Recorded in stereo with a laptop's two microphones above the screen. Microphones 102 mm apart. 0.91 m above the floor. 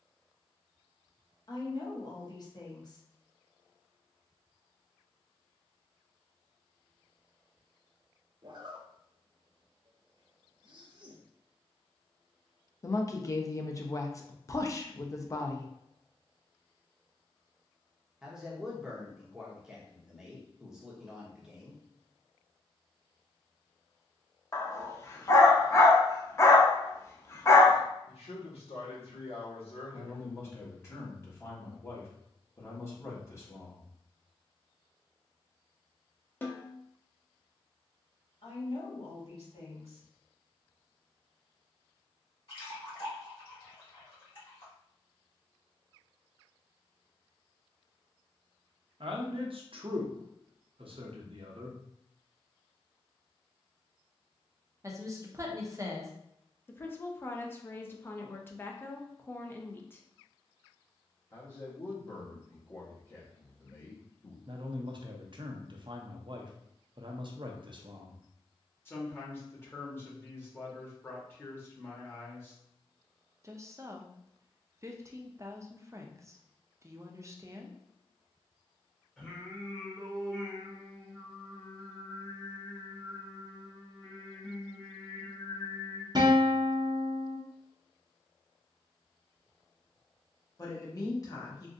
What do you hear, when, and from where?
1.5 s a woman speaking: 40° left (ahead or behind), 0.9 m
8.4 s a zipper: 50° right (ahead or behind), 0.6 m
12.8 s a woman speaking: 30° left (ahead or behind), 0.6 m
18.2 s a man speaking: 5° right (ahead or behind), 1.0 m
24.5 s a dog barking: 30° left (ahead or behind), 0.6 m
28.1 s a man speaking: 75° left (ahead or behind), 1.3 m
29.9 s a man speaking: 25° left (ahead or behind), 1.3 m
36.4 s a snare drum: 20° left (ahead or behind), 0.8 m
38.4 s a woman speaking: 75° left (ahead or behind), 1.8 m
42.5 s a splash: 55° left (ahead or behind), 1.4 m
49.0 s a man speaking: 60° right (ahead or behind), 0.7 m
54.8 s a woman speaking: 30° right (ahead or behind), 0.6 m
56.7 s a woman speaking: 20° left (ahead or behind), 0.6 m
61.3 s a man speaking: 40° left (ahead or behind), 1.1 m
64.5 s a man speaking: 50° right (ahead or behind), 0.6 m
68.8 s a man speaking: 20° left (ahead or behind), 1.4 m
73.4 s a woman speaking: 30° right (ahead or behind), 0.6 m
79.2 s singing: 5° left (ahead or behind), 1.0 m
86.2 s a guitar: 45° right (ahead or behind), 0.5 m
90.6 s a woman speaking: 40° left (ahead or behind), 1.0 m